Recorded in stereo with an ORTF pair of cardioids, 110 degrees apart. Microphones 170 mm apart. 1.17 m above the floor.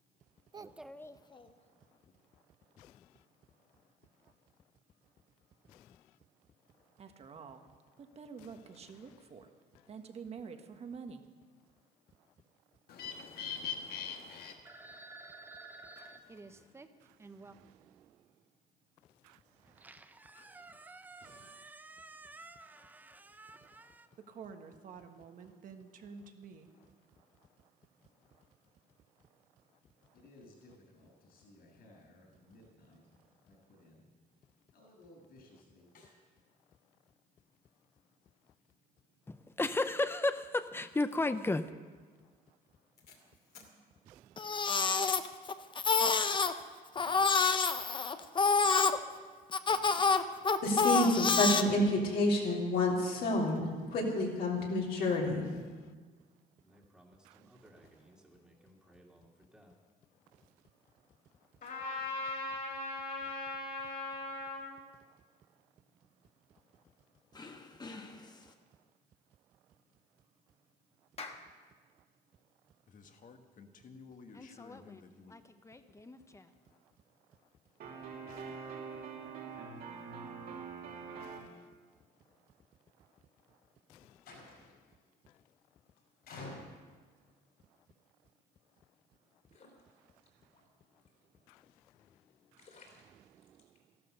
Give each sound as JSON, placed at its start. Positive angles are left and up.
{"t": 0.5, "sound": "a child speaking", "azimuth_deg": -30, "distance_m": 0.7}
{"t": 7.0, "sound": "a woman speaking", "azimuth_deg": -40, "distance_m": 1.4}
{"t": 12.9, "sound": "a bird", "azimuth_deg": 70, "distance_m": 1.4}
{"t": 14.7, "sound": "a phone ringing", "azimuth_deg": -15, "distance_m": 1.4}
{"t": 16.3, "sound": "a woman speaking", "azimuth_deg": -15, "distance_m": 1.0}
{"t": 19.6, "sound": "a squeak", "azimuth_deg": -10, "distance_m": 0.6}
{"t": 24.2, "sound": "a woman speaking", "azimuth_deg": -55, "distance_m": 1.5}
{"t": 30.1, "sound": "a man speaking", "azimuth_deg": 65, "distance_m": 6.5}
{"t": 36.0, "sound": "a snare drum", "azimuth_deg": 60, "distance_m": 5.0}
{"t": 39.3, "sound": "a giggle", "azimuth_deg": 15, "distance_m": 0.5}
{"t": 43.0, "sound": "tape being pulled", "azimuth_deg": 65, "distance_m": 2.5}
{"t": 44.4, "sound": "a baby crying", "azimuth_deg": 30, "distance_m": 0.7}
{"t": 50.6, "sound": "a woman speaking", "azimuth_deg": 70, "distance_m": 3.5}
{"t": 56.6, "sound": "a man speaking", "azimuth_deg": -5, "distance_m": 2.0}
{"t": 61.6, "sound": "a trumpet", "azimuth_deg": 55, "distance_m": 3.5}
{"t": 67.3, "sound": "throat clearing", "azimuth_deg": 25, "distance_m": 1.2}
{"t": 71.2, "sound": "a clap", "azimuth_deg": 35, "distance_m": 1.3}
{"t": 72.9, "sound": "a man speaking", "azimuth_deg": 50, "distance_m": 1.6}
{"t": 74.3, "sound": "a woman speaking", "azimuth_deg": 15, "distance_m": 1.0}
{"t": 77.8, "sound": "a piano", "azimuth_deg": -65, "distance_m": 3.0}
{"t": 84.3, "sound": "a door slam", "azimuth_deg": 65, "distance_m": 5.5}
{"t": 89.5, "sound": "a splash", "azimuth_deg": 50, "distance_m": 3.5}